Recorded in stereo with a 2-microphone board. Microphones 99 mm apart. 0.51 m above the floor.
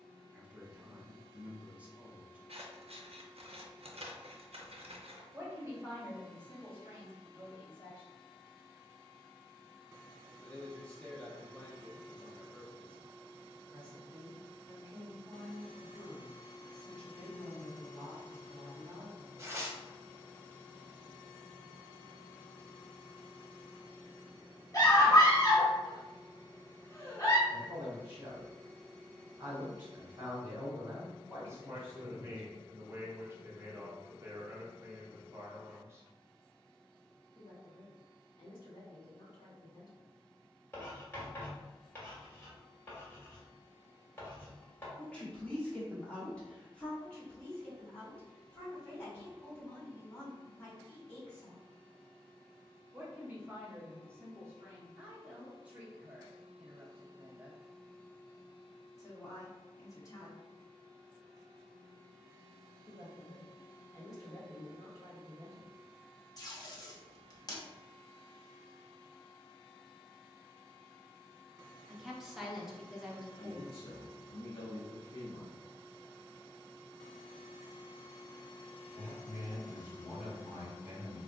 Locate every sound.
0.3 s a man speaking: 15° right (ahead or behind), 0.6 m
2.5 s scissors: 85° right, 0.5 m
5.3 s a woman speaking: 25° right (ahead or behind), 1.5 m
10.4 s a man speaking: 10° left (ahead or behind), 0.7 m
13.7 s a woman speaking: 20° right (ahead or behind), 1.7 m
19.4 s tearing paper: 30° right (ahead or behind), 0.5 m
24.7 s a scream: 30° left (ahead or behind), 1.7 m
27.5 s a man speaking: 25° right (ahead or behind), 1.6 m
31.4 s a man speaking: 25° right (ahead or behind), 0.9 m
37.4 s a woman speaking: 45° left (ahead or behind), 1.3 m
40.7 s writing: 20° left (ahead or behind), 1.6 m
45.0 s a woman speaking: 10° left (ahead or behind), 0.7 m
47.0 s a woman speaking: 10° left (ahead or behind), 1.8 m
52.9 s a woman speaking: 25° right (ahead or behind), 0.9 m
55.0 s a woman speaking: 15° right (ahead or behind), 0.9 m
59.0 s a woman speaking: 35° left (ahead or behind), 0.8 m
62.9 s a woman speaking: 30° left (ahead or behind), 1.4 m
66.4 s tape being pulled: 40° left (ahead or behind), 0.8 m
71.9 s a woman speaking: 5° right (ahead or behind), 0.7 m
73.4 s a man speaking: 40° left (ahead or behind), 0.8 m
79.0 s a man speaking: 20° right (ahead or behind), 1.6 m